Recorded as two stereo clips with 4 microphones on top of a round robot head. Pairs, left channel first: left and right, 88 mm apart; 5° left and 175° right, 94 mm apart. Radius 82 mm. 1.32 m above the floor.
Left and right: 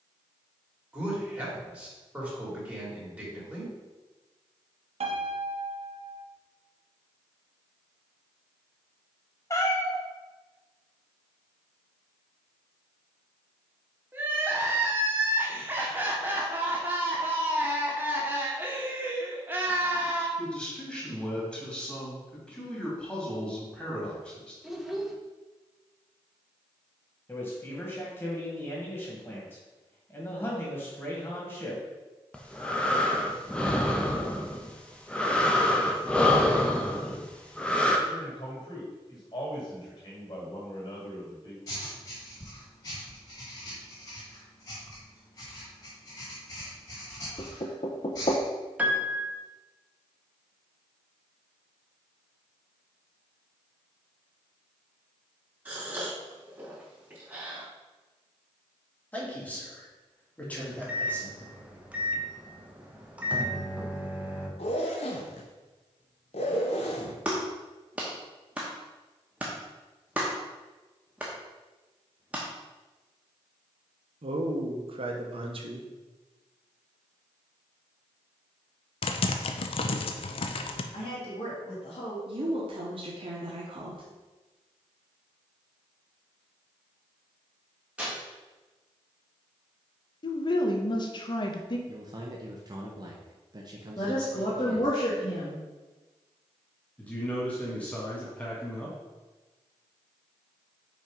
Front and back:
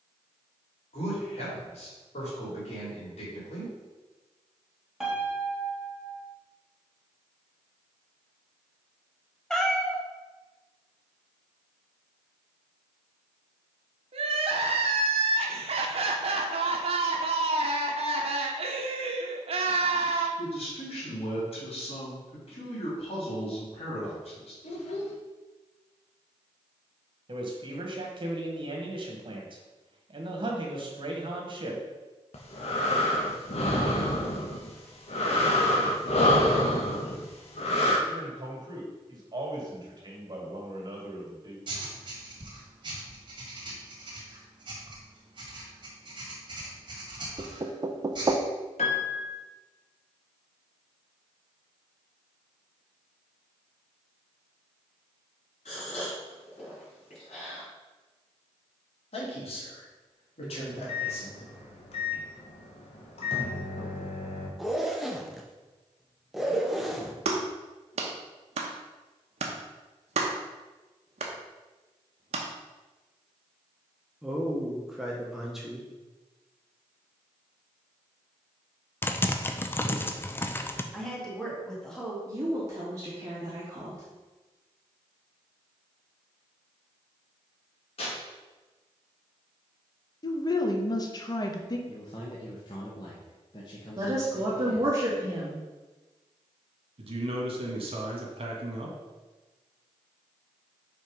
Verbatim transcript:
Good heavens! Ursula began indignantly. The distinction led to some peculiar puzzles and paradoxes. There was feverish activity in the ammunition plant, and the hunting of stray Han ship. Even Kong Fruit, he's always entertained by one or another of the big... Thank you, sir, returned Pat-Pat simply. Oh, cried the pine tree. I had to work with the hoe. You will tell Mister Karen that I called. You really must try to think. You'll find that you have drawn a blank. When she comes Let us go up and worship him. Did you notice any signs of packing up?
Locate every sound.
0.9 s a man speaking: 15° right, 3 m
5.0 s a piano: 85° right, 1.2 m
9.5 s a cat meowing: 85° left, 0.5 m
14.1 s crying: 160° right, 0.9 m
20.4 s a man speaking: 10° left, 3 m
24.6 s a child speaking: 5° right, 1.3 m
27.3 s a man speaking: 160° left, 1.8 m
32.3 s breathing: 10° left, 0.9 m
38.1 s a man speaking: 140° left, 2.5 m
41.7 s writing: 150° left, 2.0 m
47.4 s knocking: 135° left, 0.6 m
48.8 s a piano: 20° right, 1.0 m
55.6 s a gasp: 20° right, 2.5 m
59.1 s a man speaking: 15° left, 2 m
60.5 s a microwave: 15° right, 1.2 m
64.6 s a zipper: 100° left, 0.7 m
67.2 s a clap: 170° right, 0.8 m
74.2 s a man speaking: 85° right, 1.1 m
79.0 s typing on a keyboard: 75° left, 0.5 m
80.9 s a woman speaking: 90° left, 2.5 m
82.3 s a woman speaking: 115° right, 1.0 m
88.0 s tearing paper: 15° right, 2.5 m
90.2 s a woman speaking: 55° left, 1.0 m
91.9 s a man speaking: 45° right, 0.9 m
94.0 s a woman speaking: 135° left, 1.5 m
97.0 s a man speaking: 165° left, 1.6 m